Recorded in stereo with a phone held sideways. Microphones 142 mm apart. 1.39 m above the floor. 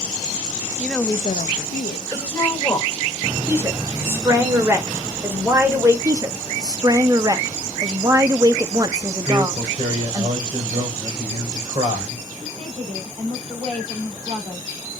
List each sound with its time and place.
0.8 s a woman speaking: 5° right (ahead or behind), 0.8 m; by 2.0 s 75° left (ahead or behind), 1.1 m
2.1 s a woman speaking: 15° left (ahead or behind), 2.5 m
3.5 s a woman speaking: 20° right (ahead or behind), 1.9 m
6.0 s a woman speaking: 25° right (ahead or behind), 0.8 m
9.3 s a man speaking: 35° right (ahead or behind), 4.5 m
12.4 s a woman speaking: 50° right (ahead or behind), 3.5 m